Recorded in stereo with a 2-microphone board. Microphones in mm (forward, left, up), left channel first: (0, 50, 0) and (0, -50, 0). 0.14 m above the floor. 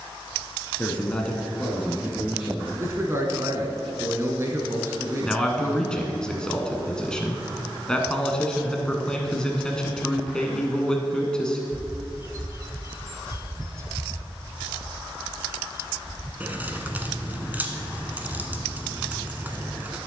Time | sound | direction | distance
0.8 | a man speaking | 15° left (ahead or behind) | 1.5 m
2.8 | a man speaking | 30° right (ahead or behind) | 1.1 m
5.2 | a man speaking | 10° left (ahead or behind) | 1.1 m
11.7 | a bird | 30° right (ahead or behind) | 0.6 m
16.4 | keys jangling | 15° right (ahead or behind) | 0.8 m